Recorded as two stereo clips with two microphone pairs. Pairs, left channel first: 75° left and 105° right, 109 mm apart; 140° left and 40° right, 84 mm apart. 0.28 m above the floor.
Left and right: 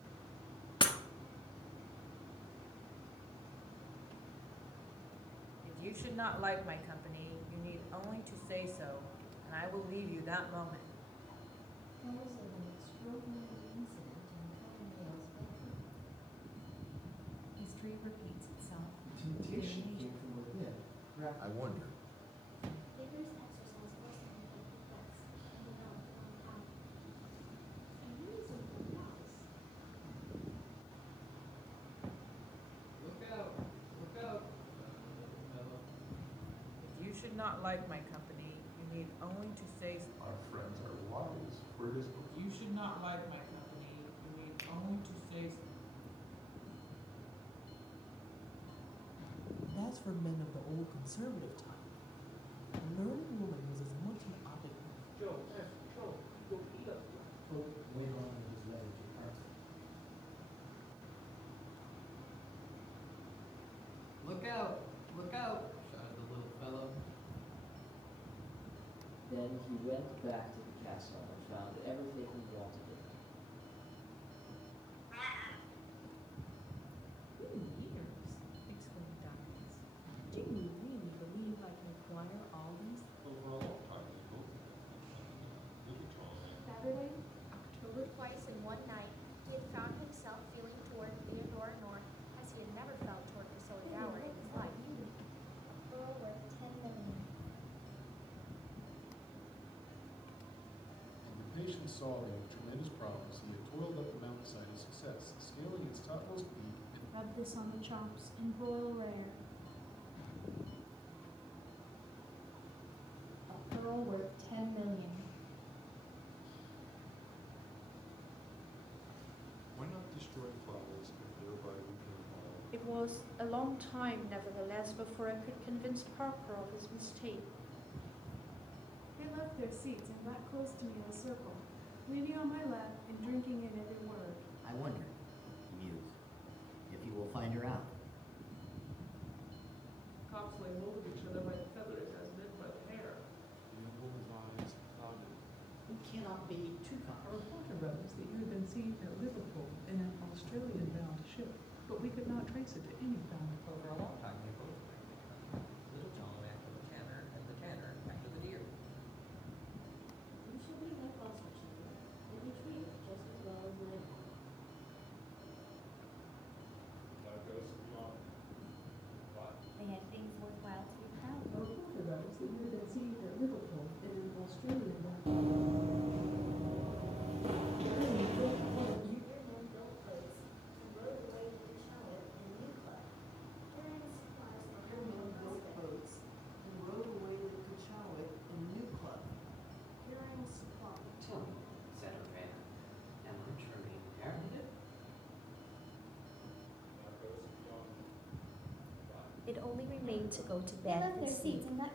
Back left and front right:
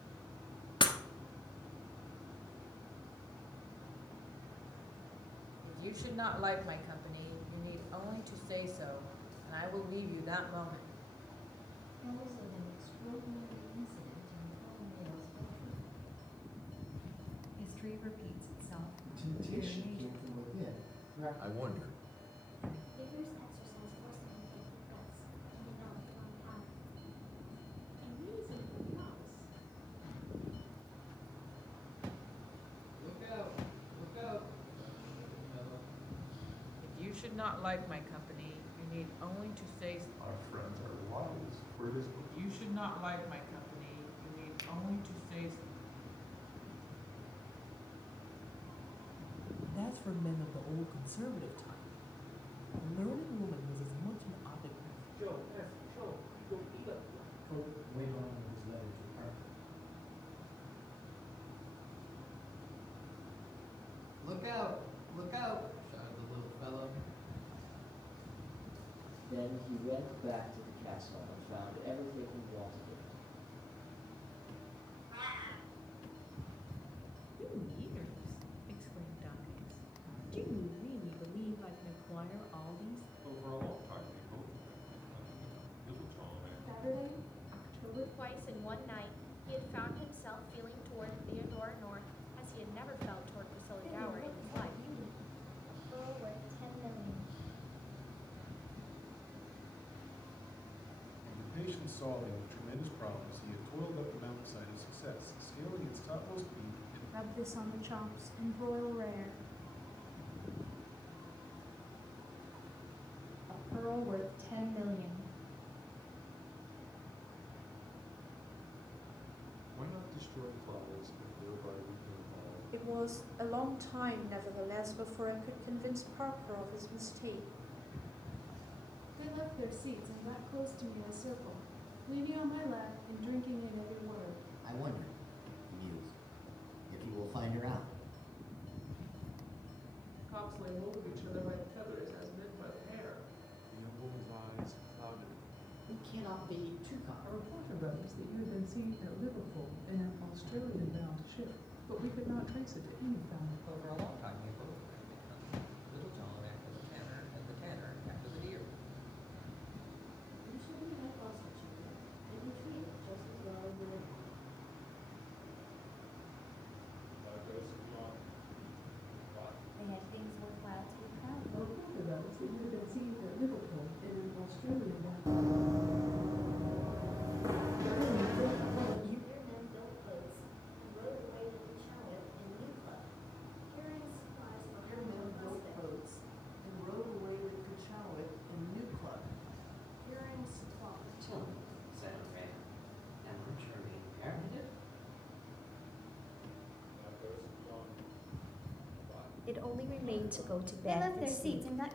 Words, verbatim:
If you should not like my company, you need only to say so, and I will leave you that moment. That is an extraordinary incident in Ptolemaios' bedroom. History repeats itself. Temptation came from within. I wonder. Vigorous exercise forced him to take the breaths and develop the wrong path. A reason for doubts. Look out! Look out! If you should not like my company, you need only to say so. Our friends are wise, for it is. If you should not like my company, you need only to say so. As for men of the old conservative time, a learned woman was as much an object as Joe, yes, Joe, go eat up. Later on in his letter to Arthur. Look out! Look out! Shouted the little fellow. Then he went back to the castle and found everything he wanted it. Do you really believe I can acquire all these? Overall, hardly hope. Little time. Saturday, October. Twice in one night, he had found himself feeling toward Theodora North as he had never felt toward Priscilla Gower in his life. A pearl worth ten million. In the patient sorrow of tremendous problems, he had toiled up the mountainside of success, scaling its topmost peak. Rub this on the chops and broil rare. A pearl worth ten million. Why not destroy flowers if thereby we can all? It was a long time, nevertheless, before I could convince Parker of his mistake. They left their seats and got close to me in a circle, leaning on my lap and drinking in every word. I wonder, he mused, if you will find her out. Cops lay hold of each other like feathers as men by the hair. The young woman's eyes clouded. It cannot be too far. Our reporter wrote that you had been seen at Liverpool in an Australian-bound ship, but we could not trace it to any family. Over a long time, we both went there. Little John after the tanner, and the tanner after the deer. You should be like Gloucestershire, and be treated just as well as the living. That goes to John. They had things worthwhile to be proud of. Our reporter wrote that you had been seen at Liverpool in an Australian-bound ship. It only remained to go to bed. They left their seats and got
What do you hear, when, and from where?
0.8 s breaking glass: 120° left, 1.1 m
5.7 s a woman speaking: 45° right, 1.3 m
12.0 s a woman speaking: 10° left, 6.5 m
17.6 s a woman speaking: 70° left, 1.8 m
19.0 s a man speaking: 30° right, 6.5 m
21.4 s a man speaking: 70° right, 1.3 m
22.9 s a woman speaking: 25° right, 6 m
28.0 s a woman speaking: 30° right, 5.5 m
33.0 s a man speaking: 10° right, 4 m
36.8 s a woman speaking: 95° right, 0.9 m
40.2 s a man speaking: 60° right, 2.5 m
42.2 s a woman speaking: 115° right, 3 m
44.6 s a finger snap: 50° right, 1.1 m
49.7 s a woman speaking: 85° left, 1.2 m
54.8 s a man speaking: straight ahead, 5.5 m
57.4 s a man speaking: 70° right, 2.5 m
64.2 s a man speaking: 5° left, 2.5 m
69.3 s a man speaking: 10° left, 6 m
75.1 s a cat meowing: 15° right, 2 m
77.4 s a woman speaking: 70° left, 1.6 m
83.2 s a man speaking: 100° right, 2.5 m
86.7 s a woman speaking: 15° right, 3 m
88.2 s a woman speaking: 155° right, 1.4 m
93.8 s a woman speaking: 125° right, 2 m
95.7 s a woman speaking: 90° right, 1.0 m
101.2 s a man speaking: 85° left, 1.6 m
107.1 s a woman speaking: 90° right, 1.8 m
113.5 s a woman speaking: 90° right, 1.9 m
119.8 s a man speaking: 10° right, 1.9 m
122.7 s a woman speaking: 35° right, 1.2 m
129.2 s a woman speaking: 40° right, 2 m
134.6 s a man speaking: 30° right, 2.5 m
140.3 s a woman speaking: straight ahead, 3.5 m
143.7 s a man speaking: 70° right, 1.4 m
145.9 s a man speaking: 15° right, 5 m
147.2 s a woman speaking: 25° right, 1.9 m
153.7 s a man speaking: 15° left, 2 m
160.4 s a woman speaking: 20° right, 3.5 m
167.2 s a man speaking: straight ahead, 6 m
169.8 s a woman speaking: 170° right, 1.5 m
171.5 s a woman speaking: 15° left, 5 m
175.3 s running footsteps: 90° right, 0.5 m
177.9 s a woman speaking: 60° right, 4 m
179.3 s a woman speaking: 55° right, 4 m
184.8 s a woman speaking: 60° right, 2.5 m
191.0 s a man speaking: 25° right, 6.5 m
197.0 s a man speaking: 20° right, 5.5 m
199.5 s a woman speaking: 65° right, 1.0 m
200.9 s a woman speaking: 125° right, 1.6 m